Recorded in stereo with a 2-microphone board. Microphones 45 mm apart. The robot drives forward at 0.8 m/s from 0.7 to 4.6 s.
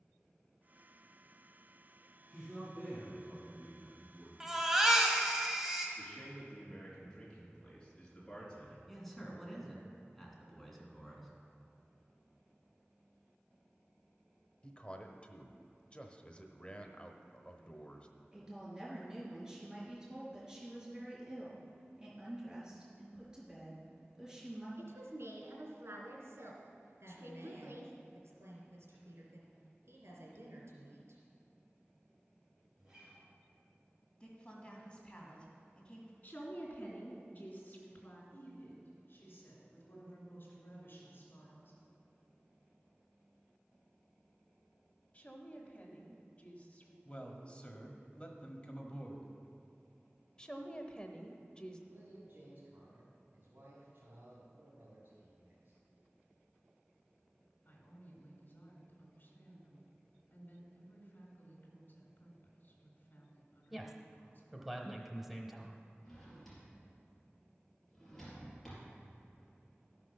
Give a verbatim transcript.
He's not there, replied the weaver in woeful tones. The shame of the American drinking place is the bartending. Yes, sir, what is it? Asked the boys in chorus. He caught it, too, just as it ran out of doors. A doll never knew when she might be told that she was very ill, and undressed and put to bed, though she might. It was made out of flowered silk. That Take man, it, explained Mister Peterkin, he has a dinner to eat. Dick flung down his palette and came. Show me a penny, Jesus replied. Eat it, she said, with one of her most ravishing smiles. Show me a penny, Jesus replied. Well, sir, let them come aboard. Show me a penny, Jesus. William James Connor, his wife, child, and four other teammates. I only desire to understand them and bend every faculty towards that purpose with family utter. Yes, replied Link in the same tone.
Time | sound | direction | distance
2.3 | a man speaking | 10° right (ahead or behind) | 4.5 m
4.4 | a baby crying | 10° right (ahead or behind) | 1.4 m
6.0 | a man speaking | 20° left (ahead or behind) | 4 m
8.9 | a man speaking | 5° left (ahead or behind) | 2.5 m
14.6 | a man speaking | 25° left (ahead or behind) | 0.9 m
18.3 | a woman speaking | 15° right (ahead or behind) | 4.5 m
24.8 | a woman speaking | 70° right (ahead or behind) | 3 m
27.0 | a woman speaking | 75° right (ahead or behind) | 3.5 m
32.8 | a guitar | 15° right (ahead or behind) | 3.5 m
34.2 | a woman speaking | 25° left (ahead or behind) | 2.5 m
36.2 | a woman speaking | 40° left (ahead or behind) | 3.5 m
38.3 | a woman speaking | 50° left (ahead or behind) | 2.5 m
45.1 | a woman speaking | 35° left (ahead or behind) | 1.7 m
47.0 | a man speaking | 30° left (ahead or behind) | 1.6 m
50.4 | a woman speaking | 20° left (ahead or behind) | 0.9 m
51.9 | a man speaking | 45° right (ahead or behind) | 2.5 m
57.6 | a woman speaking | 50° left (ahead or behind) | 3 m
63.7 | a woman speaking | 5° right (ahead or behind) | 0.9 m
66.0 | a drawer | 5° left (ahead or behind) | 4 m